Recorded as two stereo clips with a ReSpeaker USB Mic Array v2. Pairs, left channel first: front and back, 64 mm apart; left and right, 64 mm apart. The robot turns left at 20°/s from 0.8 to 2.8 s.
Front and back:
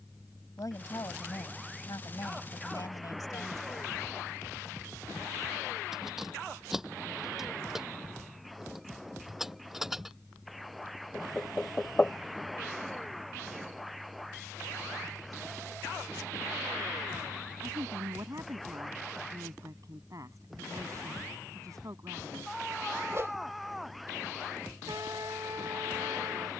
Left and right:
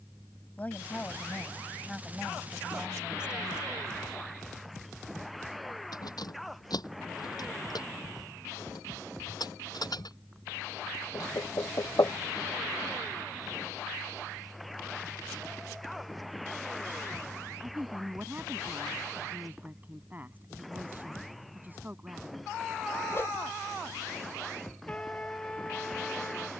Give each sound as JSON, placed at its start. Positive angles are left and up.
{"t": 0.6, "sound": "a woman speaking", "azimuth_deg": 25}
{"t": 5.9, "sound": "keys jangling", "azimuth_deg": 95}
{"t": 11.1, "sound": "knocking", "azimuth_deg": 65}
{"t": 17.6, "sound": "a woman speaking", "azimuth_deg": -155}
{"t": 23.1, "sound": "a whoosh", "azimuth_deg": 135}
{"t": 24.9, "sound": "a trumpet", "azimuth_deg": 160}